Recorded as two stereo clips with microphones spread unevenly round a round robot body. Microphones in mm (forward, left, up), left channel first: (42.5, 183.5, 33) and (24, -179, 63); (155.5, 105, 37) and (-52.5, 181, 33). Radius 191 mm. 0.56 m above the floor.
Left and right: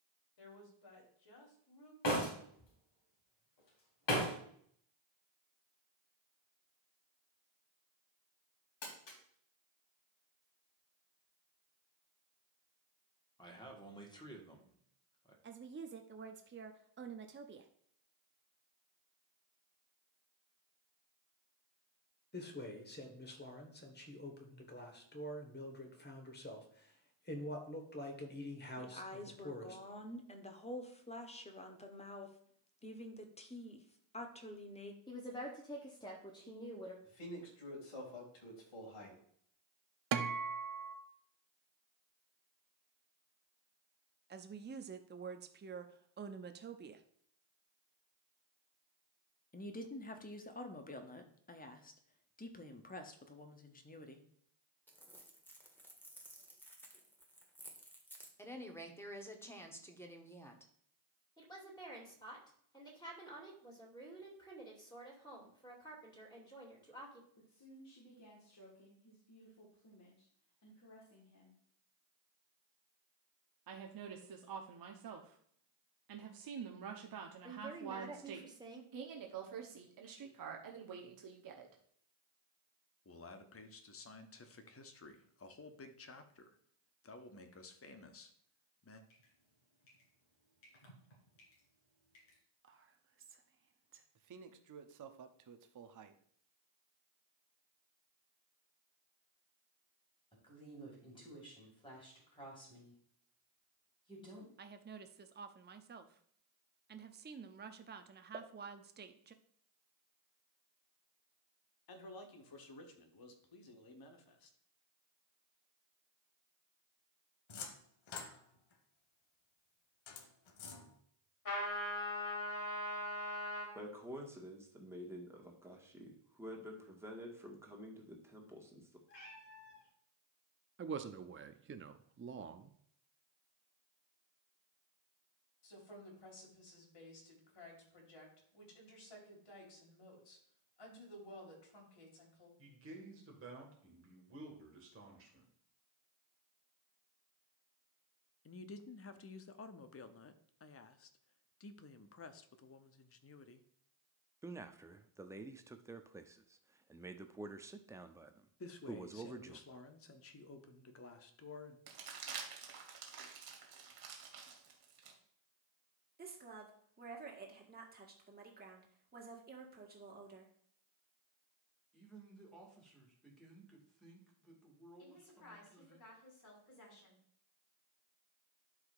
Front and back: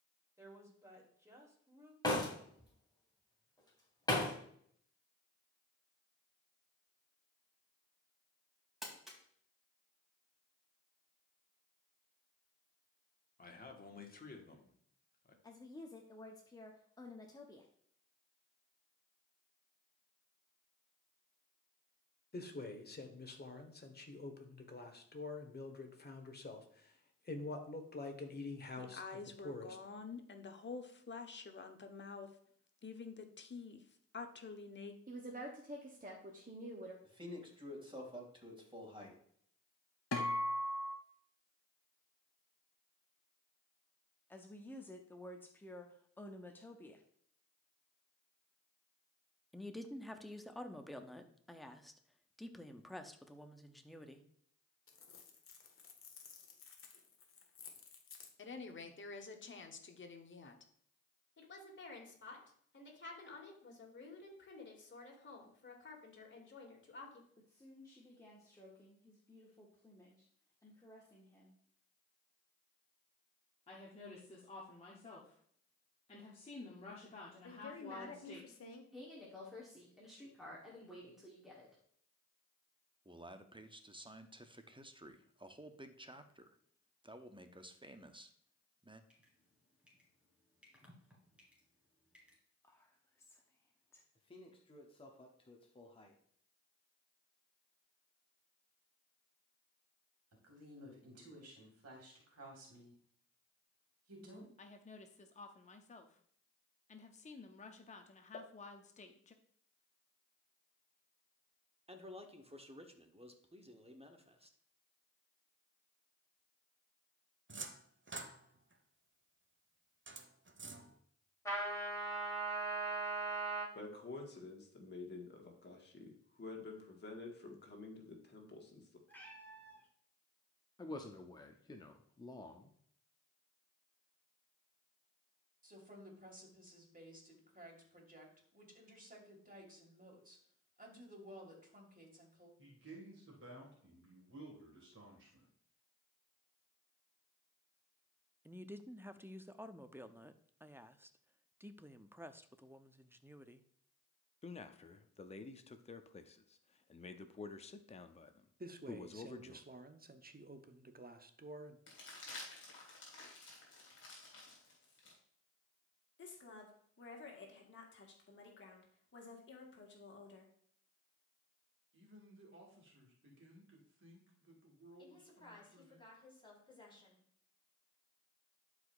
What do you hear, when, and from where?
0.4 s a woman speaking: 85° left, 3 m
2.0 s a door slam: 55° left, 2.5 m
8.8 s crumpling: 70° left, 3.5 m
13.4 s a man speaking: 15° left, 1.7 m
15.4 s a woman speaking: 70° right, 0.7 m
22.3 s a man speaking: 25° left, 1.7 m
28.8 s a woman speaking: 15° left, 1.2 m
35.1 s a woman speaking: 150° left, 1.2 m
37.0 s a man speaking: 90° left, 3 m
40.1 s a guitar: 55° right, 0.6 m
44.3 s a woman speaking: 90° right, 0.6 m
49.5 s a woman speaking: 70° left, 0.9 m
54.9 s crumpling: 5° left, 1.4 m
58.4 s a woman speaking: 5° left, 1.3 m
61.4 s a woman speaking: 10° left, 2.5 m
67.4 s a woman speaking: 55° left, 1.9 m
73.7 s a woman speaking: 80° right, 0.9 m
77.4 s a woman speaking: 10° right, 1.6 m
78.9 s a woman speaking: 115° right, 1.3 m
83.0 s a man speaking: 100° left, 0.9 m
89.1 s dripping: 75° left, 3 m
92.6 s whispering: 85° right, 1.0 m
94.2 s a man speaking: 80° right, 0.9 m
100.3 s a woman speaking: 165° left, 3 m
104.6 s a woman speaking: 45° right, 0.7 m
108.3 s a pop: 30° right, 1.0 m
111.9 s a man speaking: 95° left, 1.5 m
117.5 s a cupboard door: 120° left, 1.0 m
121.5 s a trumpet: 55° left, 3.5 m
123.8 s a man speaking: 5° right, 1.7 m
129.1 s a cat meowing: 60° left, 2.5 m
130.8 s a man speaking: 70° right, 0.6 m
135.6 s a woman speaking: 105° left, 3 m
142.6 s a man speaking: 155° right, 2 m
148.4 s a woman speaking: 85° left, 0.7 m
154.4 s a man speaking: 10° right, 0.6 m
158.6 s a man speaking: 125° left, 0.9 m
161.9 s crumpling: 65° right, 1.9 m
166.2 s a woman speaking: 30° right, 1.8 m
171.9 s a man speaking: 170° left, 2.0 m
175.0 s a woman speaking: 50° left, 5 m